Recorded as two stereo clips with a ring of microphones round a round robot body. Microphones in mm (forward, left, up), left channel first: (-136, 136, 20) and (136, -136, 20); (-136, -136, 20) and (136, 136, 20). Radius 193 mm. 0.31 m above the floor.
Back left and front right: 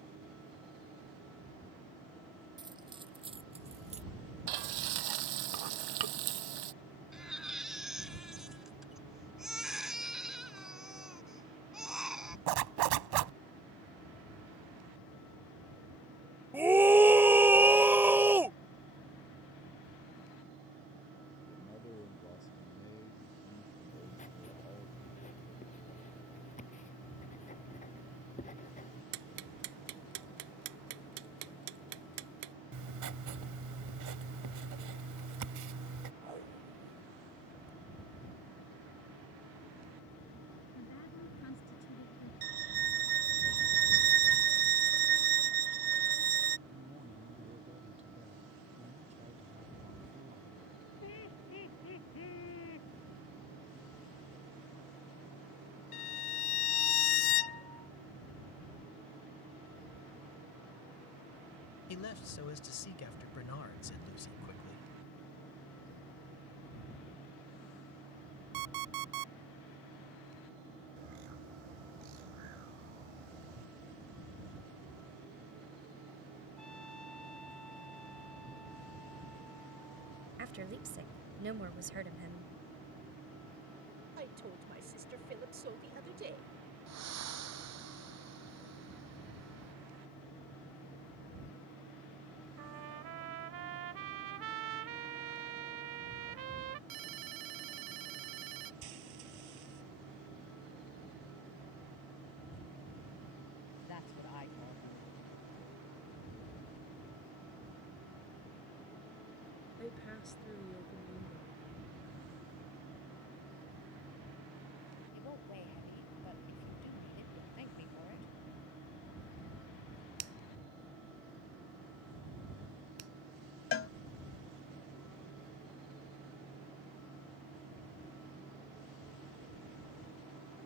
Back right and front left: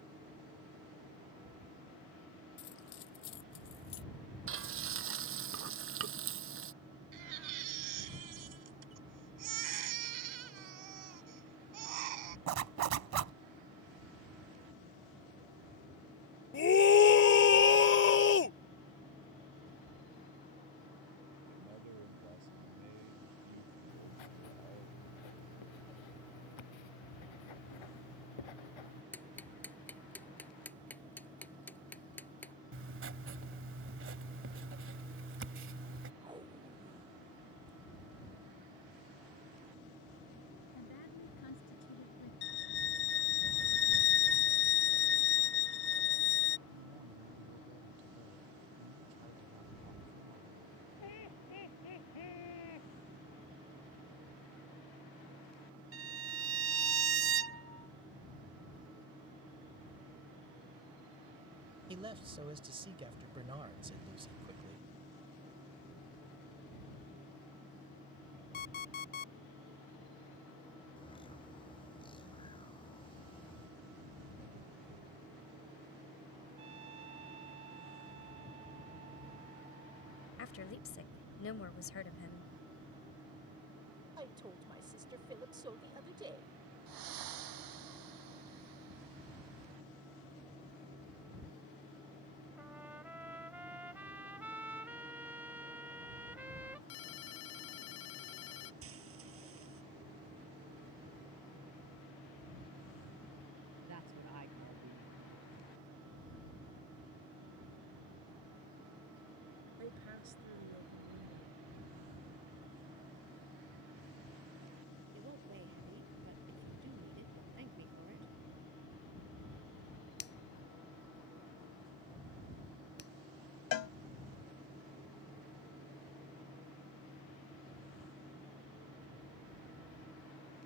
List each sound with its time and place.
2.6 s keys jangling: 125° right; by 4.0 s 120° right
4.5 s frying: 15° right
7.1 s a baby crying: 45° left
12.5 s a zipper: 5° right
16.5 s a scream: 125° right
21.5 s a man speaking: 55° left
23.9 s writing: 155° right
29.1 s ticking: 50° right
32.7 s writing: 10° right
36.2 s tape being pulled: 35° right
40.8 s a woman speaking: 170° right
42.4 s a violin: 75° right
46.7 s a man speaking: 30° left
51.0 s laughter: 165° right
55.9 s a violin: 105° left
61.9 s a man speaking: 115° left
68.5 s an alarm clock: 70° right
71.0 s a bird: 55° right
76.6 s a trumpet: 45° left
80.4 s a woman speaking: 95° right
84.2 s a woman speaking: 20° right
86.9 s breathing: 5° left
92.6 s a trumpet: 40° right
96.9 s a ringtone: 80° right
98.8 s frying: 10° right
103.8 s a man speaking: 95° left
109.8 s a woman speaking: 45° left
115.1 s a woman speaking: 105° left
120.2 s a finger snap: 70° right
123.7 s a cowbell: 170° right